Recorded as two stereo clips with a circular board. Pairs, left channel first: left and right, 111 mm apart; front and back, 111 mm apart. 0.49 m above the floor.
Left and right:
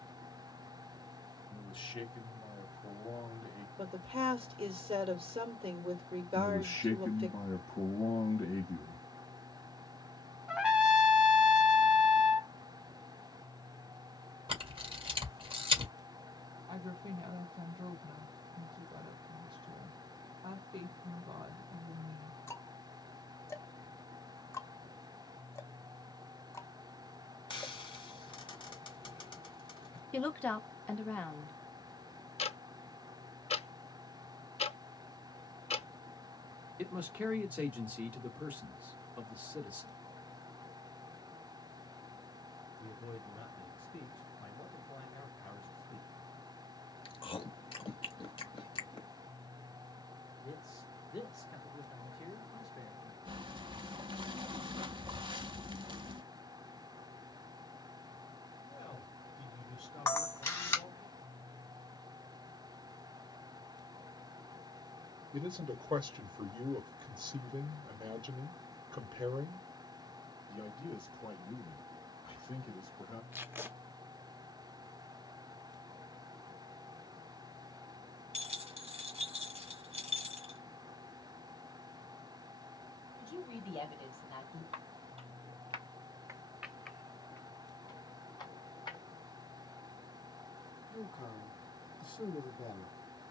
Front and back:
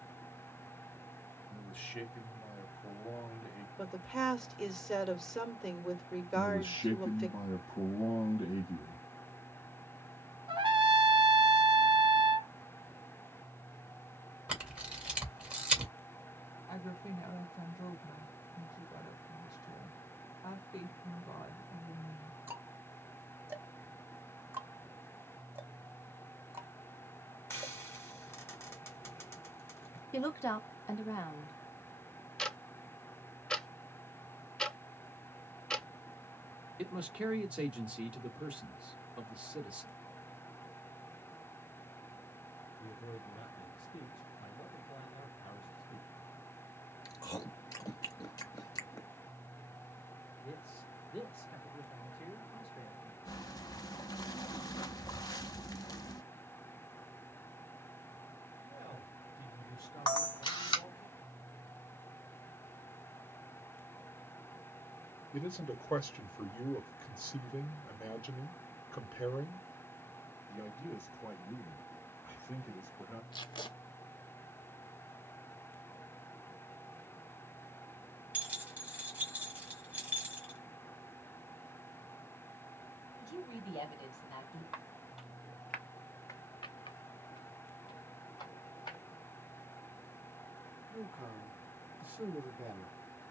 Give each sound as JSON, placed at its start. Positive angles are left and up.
{"t": 1.5, "sound": "a man speaking", "azimuth_deg": 70, "distance_m": 2.0}
{"t": 3.8, "sound": "a woman speaking", "azimuth_deg": -85, "distance_m": 1.3}
{"t": 6.3, "sound": "a man speaking", "azimuth_deg": 35, "distance_m": 2.0}
{"t": 10.5, "sound": "a trumpet", "azimuth_deg": -165, "distance_m": 0.8}
{"t": 14.5, "sound": "a camera shutter", "azimuth_deg": -100, "distance_m": 2.0}
{"t": 16.7, "sound": "a woman speaking", "azimuth_deg": -65, "distance_m": 1.2}
{"t": 22.5, "sound": "ticking", "azimuth_deg": 130, "distance_m": 1.0}
{"t": 27.5, "sound": "frying", "azimuth_deg": 65, "distance_m": 1.4}
{"t": 30.1, "sound": "a woman speaking", "azimuth_deg": 30, "distance_m": 0.8}
{"t": 32.4, "sound": "ticking", "azimuth_deg": 80, "distance_m": 0.6}
{"t": 36.8, "sound": "a man speaking", "azimuth_deg": -130, "distance_m": 1.3}
{"t": 42.8, "sound": "a man speaking", "azimuth_deg": 25, "distance_m": 1.5}
{"t": 47.0, "sound": "chewing", "azimuth_deg": 55, "distance_m": 1.0}
{"t": 50.4, "sound": "a man speaking", "azimuth_deg": 60, "distance_m": 1.7}
{"t": 53.2, "sound": "breathing", "azimuth_deg": -50, "distance_m": 0.5}
{"t": 58.6, "sound": "a man speaking", "azimuth_deg": 45, "distance_m": 2.5}
{"t": 60.1, "sound": "a camera shutter", "azimuth_deg": 35, "distance_m": 2.0}
{"t": 65.3, "sound": "a man speaking", "azimuth_deg": -70, "distance_m": 1.2}
{"t": 70.5, "sound": "a man speaking", "azimuth_deg": 60, "distance_m": 1.8}
{"t": 73.3, "sound": "tape being pulled", "azimuth_deg": -25, "distance_m": 0.6}
{"t": 78.3, "sound": "keys jangling", "azimuth_deg": -105, "distance_m": 1.8}
{"t": 83.2, "sound": "a woman speaking", "azimuth_deg": 55, "distance_m": 2.5}
{"t": 84.7, "sound": "footsteps", "azimuth_deg": -100, "distance_m": 1.1}
{"t": 90.9, "sound": "a man speaking", "azimuth_deg": 110, "distance_m": 1.1}